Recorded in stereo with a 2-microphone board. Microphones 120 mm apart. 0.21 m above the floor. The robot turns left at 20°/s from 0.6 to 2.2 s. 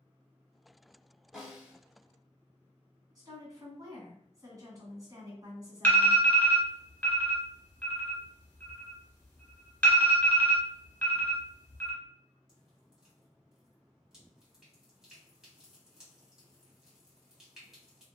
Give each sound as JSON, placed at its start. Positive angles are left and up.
{"t": 1.3, "sound": "a snare drum", "side_deg": -5, "distance_m": 1.0}
{"t": 3.1, "sound": "a woman speaking", "side_deg": -30, "distance_m": 1.9}
{"t": 5.8, "sound": "an alarm", "side_deg": 15, "distance_m": 1.3}
{"t": 12.5, "sound": "dripping", "side_deg": -5, "distance_m": 1.7}